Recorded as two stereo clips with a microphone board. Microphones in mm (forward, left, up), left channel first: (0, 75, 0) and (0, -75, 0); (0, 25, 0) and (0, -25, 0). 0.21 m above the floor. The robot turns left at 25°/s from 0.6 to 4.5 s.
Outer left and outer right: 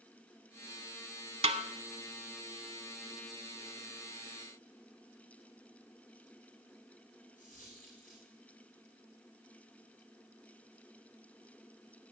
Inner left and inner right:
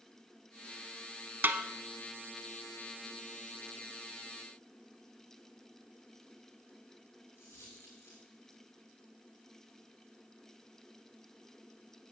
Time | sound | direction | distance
1.4 | a snare drum | 45° right (ahead or behind) | 0.8 m
7.4 | a dropped coin | 60° left (ahead or behind) | 5 m